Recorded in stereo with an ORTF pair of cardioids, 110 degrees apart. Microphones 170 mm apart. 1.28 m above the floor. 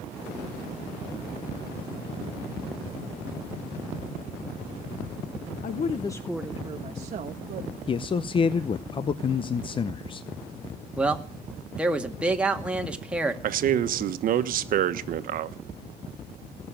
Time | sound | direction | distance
5.6 | a woman speaking | 50° left | 1.0 m
7.9 | a man speaking | 30° left | 0.6 m
11.0 | a man speaking | 5° right | 1.9 m
13.4 | a man speaking | 60° right | 1.3 m